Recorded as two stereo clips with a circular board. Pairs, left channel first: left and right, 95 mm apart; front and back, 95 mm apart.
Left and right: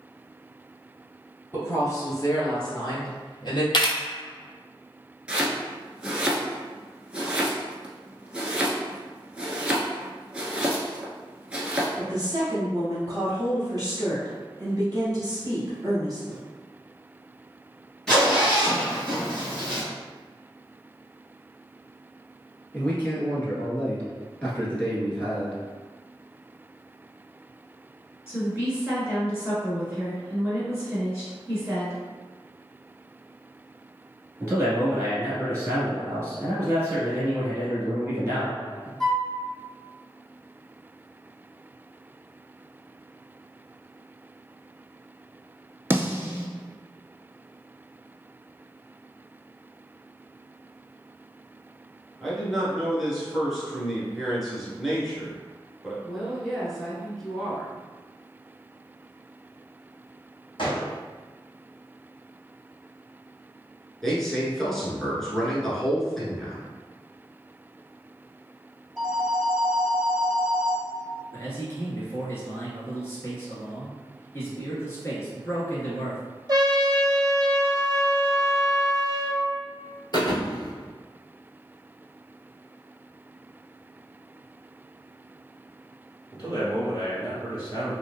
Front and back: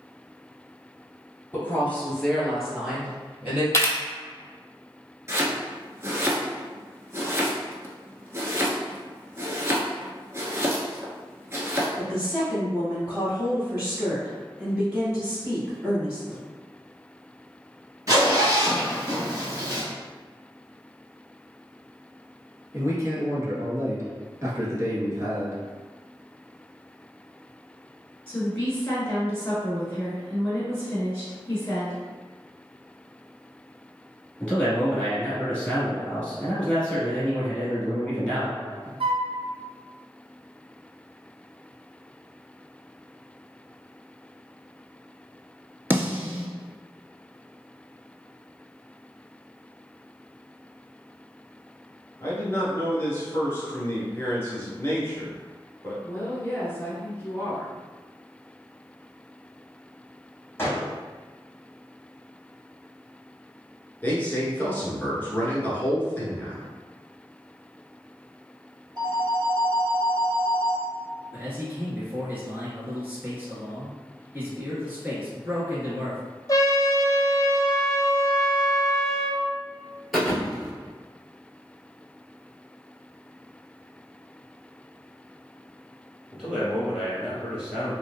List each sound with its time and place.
1.5 s a woman speaking: 45° left, 1.3 m; by 3.6 s 115° left, 1.9 m
3.7 s a camera shutter: 60° left, 0.7 m
5.3 s chopping: 155° right, 0.8 m
12.0 s a woman speaking: 110° right, 1.5 m
18.1 s a zipper: 170° left, 1.8 m
22.7 s a man speaking: 160° left, 1.3 m
28.3 s a woman speaking: 25° right, 1.3 m
34.4 s a man speaking: 70° right, 1.7 m
39.0 s a flute: 175° left, 0.8 m
45.9 s a snare drum: 130° right, 0.5 m
52.2 s a man speaking: straight ahead, 1.3 m
56.0 s a woman speaking: 5° left, 1.2 m
60.6 s a gunshot: 65° left, 1.0 m
64.0 s a man speaking: 10° left, 1.1 m
69.0 s a phone ringing: straight behind, 1.0 m
71.3 s a man speaking: 130° left, 1.4 m
76.5 s a trumpet: 50° right, 0.7 m
80.1 s a thud: 90° left, 1.1 m
86.3 s a man speaking: 105° left, 2.0 m